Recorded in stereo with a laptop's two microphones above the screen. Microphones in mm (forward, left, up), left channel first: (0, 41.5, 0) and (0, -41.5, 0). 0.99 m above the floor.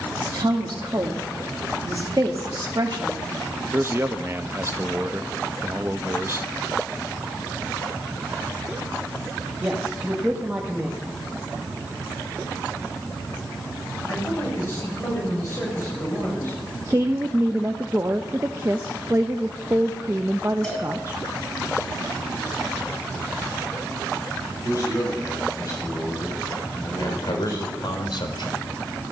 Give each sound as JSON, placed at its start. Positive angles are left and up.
{"t": 0.2, "sound": "a woman speaking", "side_deg": -50, "distance_m": 1.8}
{"t": 3.7, "sound": "a man speaking", "side_deg": -30, "distance_m": 0.9}
{"t": 9.6, "sound": "a man speaking", "side_deg": -20, "distance_m": 1.3}
{"t": 14.1, "sound": "a man speaking", "side_deg": 35, "distance_m": 6.0}
{"t": 16.9, "sound": "a woman speaking", "side_deg": -35, "distance_m": 0.6}
{"t": 20.6, "sound": "a cowbell", "side_deg": 10, "distance_m": 3.0}
{"t": 24.6, "sound": "a man speaking", "side_deg": 45, "distance_m": 6.5}
{"t": 27.0, "sound": "a man speaking", "side_deg": 70, "distance_m": 4.0}